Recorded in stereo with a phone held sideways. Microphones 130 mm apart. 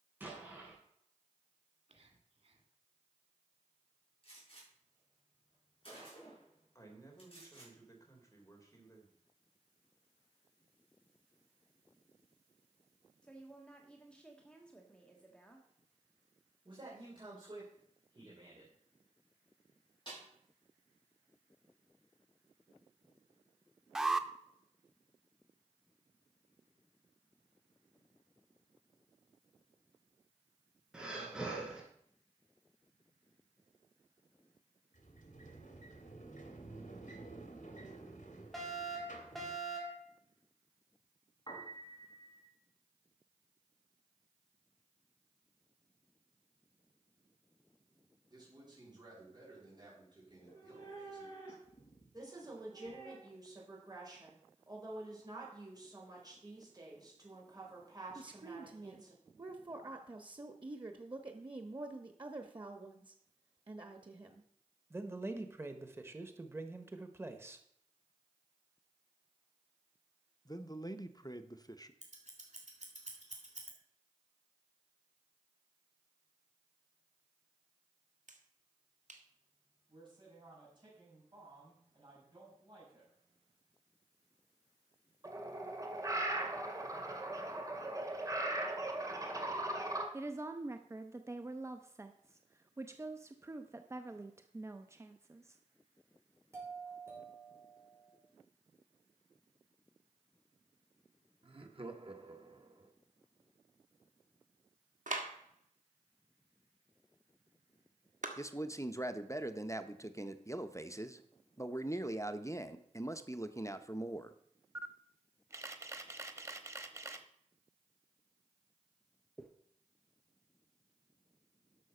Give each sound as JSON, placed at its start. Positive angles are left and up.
{"t": 0.2, "sound": "an explosion", "side_deg": -15, "distance_m": 5.0}
{"t": 1.9, "sound": "whispering", "side_deg": -55, "distance_m": 1.9}
{"t": 4.2, "sound": "a gunshot", "side_deg": 45, "distance_m": 6.0}
{"t": 6.8, "sound": "a man speaking", "side_deg": 25, "distance_m": 3.0}
{"t": 13.2, "sound": "a woman speaking", "side_deg": 10, "distance_m": 1.5}
{"t": 16.6, "sound": "a man speaking", "side_deg": -35, "distance_m": 3.0}
{"t": 20.1, "sound": "a snare drum", "side_deg": 40, "distance_m": 7.0}
{"t": 23.9, "sound": "an alarm", "side_deg": -5, "distance_m": 0.7}
{"t": 30.9, "sound": "breathing", "side_deg": -5, "distance_m": 2.5}
{"t": 34.9, "sound": "a sliding door", "side_deg": 75, "distance_m": 2.0}
{"t": 38.5, "sound": "a fire alarm", "side_deg": 0, "distance_m": 3.0}
{"t": 41.5, "sound": "a piano", "side_deg": 35, "distance_m": 2.5}
{"t": 48.3, "sound": "a man speaking", "side_deg": -35, "distance_m": 5.5}
{"t": 50.3, "sound": "a cat meowing", "side_deg": 35, "distance_m": 7.5}
{"t": 52.1, "sound": "a woman speaking", "side_deg": -30, "distance_m": 4.5}
{"t": 58.1, "sound": "a woman speaking", "side_deg": -40, "distance_m": 0.9}
{"t": 64.9, "sound": "a man speaking", "side_deg": -20, "distance_m": 1.1}
{"t": 70.5, "sound": "a man speaking", "side_deg": 30, "distance_m": 0.7}
{"t": 72.0, "sound": "scissors", "side_deg": -65, "distance_m": 3.0}
{"t": 78.3, "sound": "a finger snap", "side_deg": -70, "distance_m": 1.5}
{"t": 79.9, "sound": "a man speaking", "side_deg": -35, "distance_m": 6.0}
{"t": 85.2, "sound": "a bird", "side_deg": -25, "distance_m": 1.7}
{"t": 90.1, "sound": "a woman speaking", "side_deg": -20, "distance_m": 0.6}
{"t": 96.5, "sound": "a doorbell", "side_deg": -20, "distance_m": 4.5}
{"t": 101.4, "sound": "laughter", "side_deg": -45, "distance_m": 1.2}
{"t": 105.1, "sound": "a clap", "side_deg": -80, "distance_m": 1.5}
{"t": 108.4, "sound": "a man speaking", "side_deg": 25, "distance_m": 0.6}
{"t": 114.8, "sound": "a camera shutter", "side_deg": -20, "distance_m": 0.8}
{"t": 119.4, "sound": "a dropped coin", "side_deg": 5, "distance_m": 1.3}